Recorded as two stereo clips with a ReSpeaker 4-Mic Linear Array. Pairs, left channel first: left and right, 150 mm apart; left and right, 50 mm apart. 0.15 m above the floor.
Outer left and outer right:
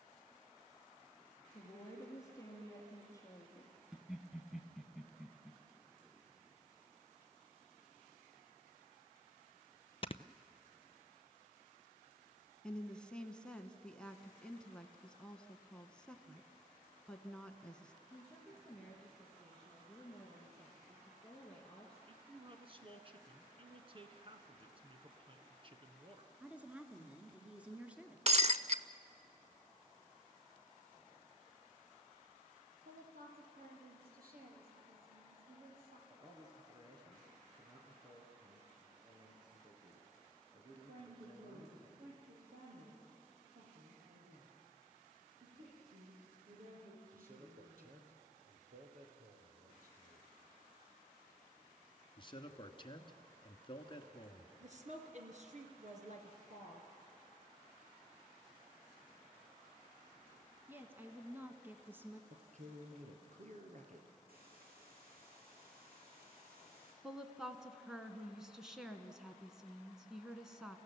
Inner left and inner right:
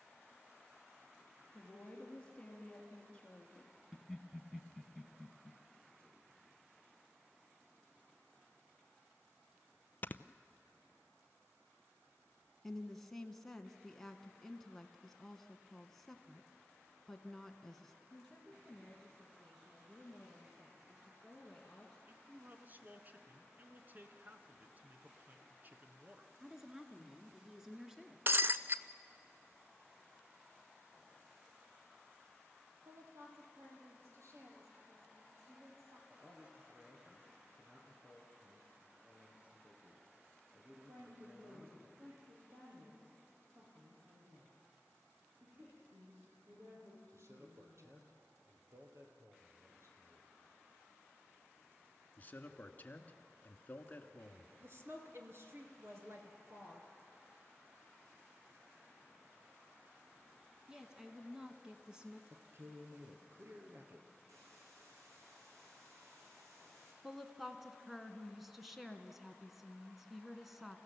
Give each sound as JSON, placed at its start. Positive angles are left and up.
{"t": 1.5, "sound": "a woman speaking", "side_deg": 20, "distance_m": 3.0}
{"t": 3.9, "sound": "laughter", "side_deg": -5, "distance_m": 1.2}
{"t": 10.0, "sound": "snoring", "side_deg": 40, "distance_m": 0.5}
{"t": 12.6, "sound": "a woman speaking", "side_deg": 5, "distance_m": 1.1}
{"t": 18.1, "sound": "a woman speaking", "side_deg": 5, "distance_m": 3.0}
{"t": 22.1, "sound": "a man speaking", "side_deg": -35, "distance_m": 1.4}
{"t": 26.4, "sound": "a woman speaking", "side_deg": -10, "distance_m": 1.7}
{"t": 28.3, "sound": "breaking glass", "side_deg": -45, "distance_m": 0.5}
{"t": 32.9, "sound": "a woman speaking", "side_deg": -75, "distance_m": 4.5}
{"t": 36.1, "sound": "a man speaking", "side_deg": -30, "distance_m": 3.0}
{"t": 40.9, "sound": "a woman speaking", "side_deg": -80, "distance_m": 5.5}
{"t": 47.1, "sound": "a man speaking", "side_deg": -70, "distance_m": 3.5}
{"t": 52.2, "sound": "a man speaking", "side_deg": 35, "distance_m": 1.5}
{"t": 54.6, "sound": "a woman speaking", "side_deg": -55, "distance_m": 2.5}
{"t": 60.7, "sound": "a woman speaking", "side_deg": -15, "distance_m": 1.3}
{"t": 62.3, "sound": "a man speaking", "side_deg": -55, "distance_m": 3.0}
{"t": 64.3, "sound": "a hiss", "side_deg": -85, "distance_m": 4.0}
{"t": 67.0, "sound": "a woman speaking", "side_deg": -5, "distance_m": 1.4}